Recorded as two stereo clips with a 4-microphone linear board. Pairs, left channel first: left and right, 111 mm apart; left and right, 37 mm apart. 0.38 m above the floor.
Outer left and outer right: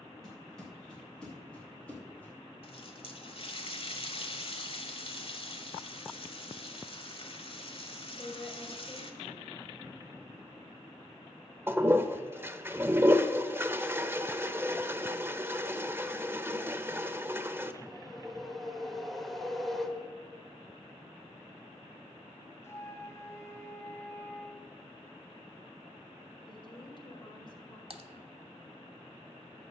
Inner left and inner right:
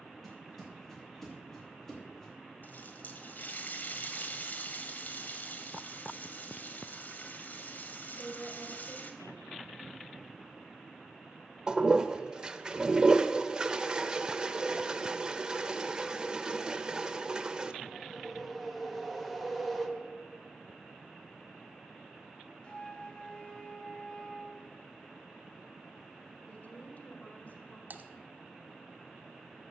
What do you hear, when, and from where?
0.2 s footsteps: centre (ahead or behind), 6.5 m; by 2.3 s 10° left (ahead or behind), 6.5 m
2.6 s a running tap: 50° left (ahead or behind), 1.3 m
8.1 s a woman speaking: 5° right (ahead or behind), 1.9 m
11.7 s a toilet flushing: 20° right (ahead or behind), 0.6 m
17.9 s a whoosh: centre (ahead or behind), 1.1 m
22.6 s a flute: 25° left (ahead or behind), 2.5 m
26.5 s a woman speaking: 45° left (ahead or behind), 1.8 m
27.9 s typing on a keyboard: 50° right (ahead or behind), 1.0 m